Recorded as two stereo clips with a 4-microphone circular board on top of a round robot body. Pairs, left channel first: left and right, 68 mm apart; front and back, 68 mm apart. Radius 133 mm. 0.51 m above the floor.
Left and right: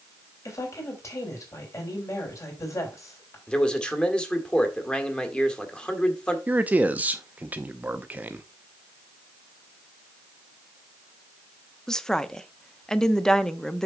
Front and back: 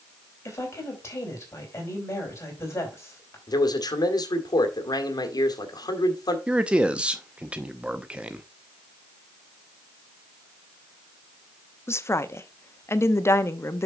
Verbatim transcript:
If I can obtain it by any merit I possess. There was a tremendous report that rang in my ears like a hundred fun- Here it is, continued Barbicane. It was Friday, and in the dining room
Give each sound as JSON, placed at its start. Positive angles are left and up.
{"t": 0.5, "sound": "a woman speaking", "azimuth_deg": 50, "distance_m": 3.5}
{"t": 3.5, "sound": "a man speaking", "azimuth_deg": 15, "distance_m": 1.7}
{"t": 6.5, "sound": "a man speaking", "azimuth_deg": -125, "distance_m": 0.9}
{"t": 11.9, "sound": "a woman speaking", "azimuth_deg": 10, "distance_m": 0.8}